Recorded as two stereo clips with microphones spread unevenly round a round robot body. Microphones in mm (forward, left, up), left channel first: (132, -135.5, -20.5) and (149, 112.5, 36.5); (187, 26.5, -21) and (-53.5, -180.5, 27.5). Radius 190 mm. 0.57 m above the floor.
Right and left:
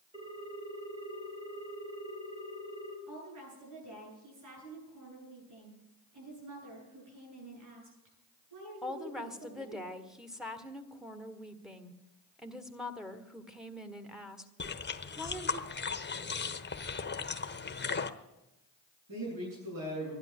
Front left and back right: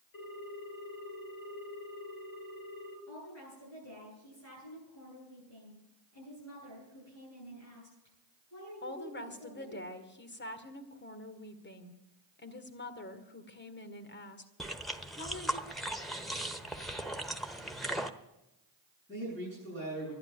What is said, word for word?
All the rest of the day he sat in a corner weeping, and his mother, who came in and asked, "Why are you All the rest of the day he sat in a corner weeping, and his mother, who came in and asked, "Why are you..." They had reached the ladder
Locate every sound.
0.1 s a ringtone: 20° left, 4.5 m
3.1 s a woman speaking: 95° left, 10 m
8.8 s a woman speaking: 10° right, 1.8 m
14.6 s chewing: 45° right, 1.1 m
19.1 s a man speaking: 125° left, 8 m